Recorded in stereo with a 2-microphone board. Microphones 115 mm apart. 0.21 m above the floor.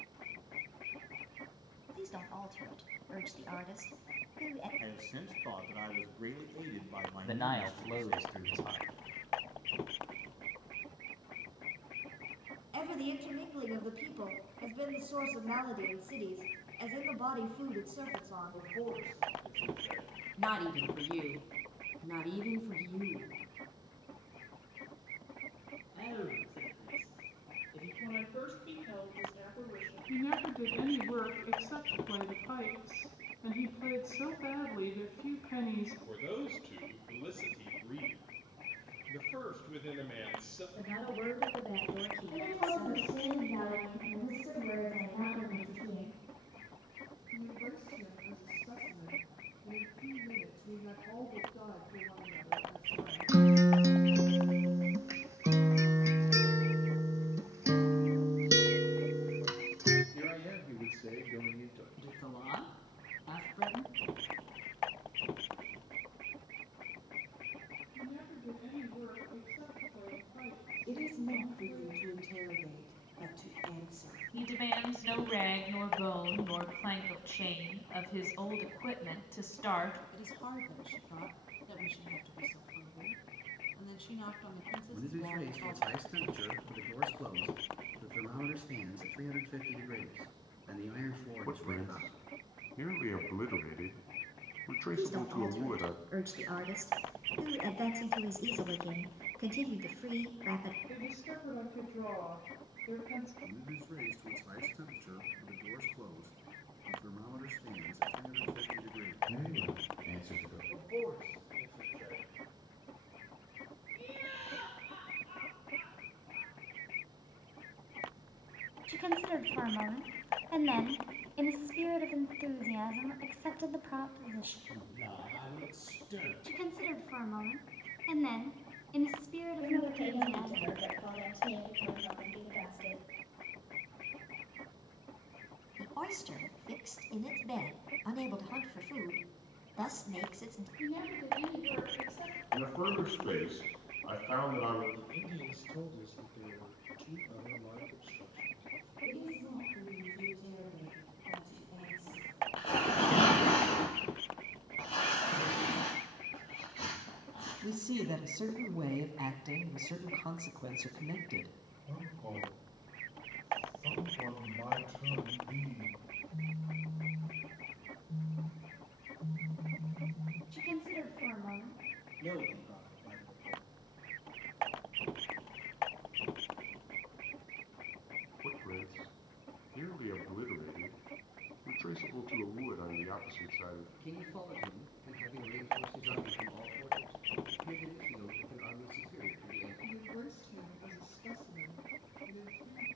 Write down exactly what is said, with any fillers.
Please don't alter it, urged the artist, who at I have since thought that I was greatly aided by my The Nile flows through his heart. Ever the intermingling of the people has been the source of malady in cities, as in the body food it surfeits on. Of course, not even for you. Not even for you. Oh, said the priest. It is when I first beheld this apparition. He never did any work except to play the pipes, and he played so badly that few pennies. For those two, Felicity breathed. The first within a man's cell. Without a word with the back door key. Then I told him to stand in the balcony and whispered words I had not learned to hear. We embraced him as a specimen, and in a few minutes we had all but died for one another as friends. Here I am, he would say, going into the salon? asked Burton. He never did any work except to play the pipes. It is not for you to interrogate, but to answer. He demands no rag nor bone nor clank of chain of his old equipment to start. It is hard then, she thought, that we should have to be so hungry. And then she knocked on the princess's wall. When the face looks ice temperature with the doors closed, the thermometer stands at three hundred fifty degrees, and the iron floor is red hot. Nearly obliterated, retraceable to a wood. Urged the artist, who, advancing to his easel again, continued the free, rapid. They discovered I could draw. Their pencil. When it is raised to its highest temperature with the doors closed, the thermometer stands at three hundred fifty degrees. Very well, answered the girl. Of course, answered Jay. She considered for a moment, and then, in a spirit of enthusiasm, accepted the proposition. La, I will external. She considered for a moment, and then, in a spirit of enthusiasm. There's no pay no heed to her, but called Antonietta to run up and do the basket. The oyster, fixed in its bed, unable to hunt for food, thus makes its. He never did any work except. In a further space, I found that I was. The Indians told us that there were two other like obstructions. It is not for you to interrogate, but to answer. We see that a certain way of acting and a certain consequence are connected. Uncle, someone might turn thee. She considered for a moment. No, the prophet, my little girl. Footprints, nearly obliterated, retraceable to a wood on the opposite side of. King followed him, and having reinforced his army from all quarters, appeared in the field with an army superior to the emperor. We embraced him as a specimen, and in three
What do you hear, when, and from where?
1.9 s a woman speaking: 5° right (ahead or behind), 1.0 m
4.8 s a man speaking: 35° right (ahead or behind), 1.2 m
7.2 s a man speaking: 30° left (ahead or behind), 1.1 m
12.7 s a woman speaking: 55° right (ahead or behind), 1.7 m
18.5 s a man speaking: 80° left, 8 m
20.4 s a woman speaking: centre (ahead or behind), 1.8 m
25.9 s a man speaking: 55° left (ahead or behind), 2.5 m
28.0 s a woman speaking: 55° left (ahead or behind), 6 m
30.1 s a woman speaking: 25° left (ahead or behind), 1.9 m
36.0 s a man speaking: 5° left (ahead or behind), 4 m
40.8 s a woman speaking: 30° left (ahead or behind), 3 m
42.3 s a woman speaking: 65° left (ahead or behind), 8 m
47.3 s a woman speaking: 45° left (ahead or behind), 2.5 m
53.3 s a guitar: 25° right (ahead or behind), 0.5 m
60.1 s a man speaking: 20° left (ahead or behind), 3.5 m
62.0 s a man speaking: 45° left (ahead or behind), 1.6 m
68.0 s a woman speaking: 60° left (ahead or behind), 3 m
70.9 s a woman speaking: 40° left (ahead or behind), 6 m
74.3 s a woman speaking: 20° left (ahead or behind), 1.6 m
80.1 s a woman speaking: 50° left (ahead or behind), 1.6 m
84.9 s a man speaking: 10° right (ahead or behind), 2.5 m
91.5 s a man speaking: 25° left (ahead or behind), 1.3 m
94.9 s a woman speaking: 25° right (ahead or behind), 2 m
100.9 s a woman speaking: 70° left (ahead or behind), 3.5 m
103.4 s a man speaking: 25° right (ahead or behind), 2 m
109.3 s a man speaking: 25° left (ahead or behind), 4.5 m
110.7 s a man speaking: 20° left (ahead or behind), 5.5 m
114.0 s laughter: 65° left (ahead or behind), 3 m
118.9 s a woman speaking: 15° right (ahead or behind), 1.0 m
124.7 s a man speaking: 30° left (ahead or behind), 4.5 m
126.4 s a woman speaking: 10° left (ahead or behind), 1.6 m
129.6 s a woman speaking: 50° left (ahead or behind), 4 m
135.8 s a woman speaking: centre (ahead or behind), 1.7 m
140.8 s a woman speaking: 80° left, 9 m
142.5 s a man speaking: 60° left (ahead or behind), 7 m
144.9 s a man speaking: 50° left (ahead or behind), 3 m
149.1 s a woman speaking: 80° left, 8 m
152.6 s tearing paper: 55° left (ahead or behind), 3 m
157.6 s a man speaking: 40° right (ahead or behind), 1.3 m
161.9 s a man speaking: 20° right (ahead or behind), 5.5 m
166.1 s a phone buzzing: 60° left (ahead or behind), 3 m
170.5 s a woman speaking: 5° left (ahead or behind), 5.5 m
172.2 s a man speaking: 30° left (ahead or behind), 3.5 m
178.4 s a man speaking: 45° left (ahead or behind), 1.4 m
183.9 s a man speaking: 15° left (ahead or behind), 1.9 m
189.8 s a woman speaking: 65° left (ahead or behind), 3 m